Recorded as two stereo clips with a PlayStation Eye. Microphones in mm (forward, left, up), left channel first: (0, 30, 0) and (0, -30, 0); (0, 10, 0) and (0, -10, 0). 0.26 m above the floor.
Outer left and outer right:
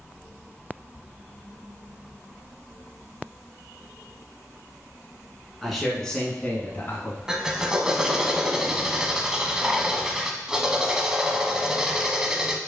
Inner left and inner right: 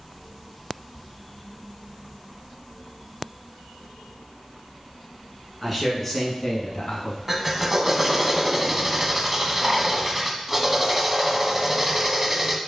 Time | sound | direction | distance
5.6 | a man speaking | centre (ahead or behind) | 3 m
7.3 | a drill | 10° right (ahead or behind) | 1.0 m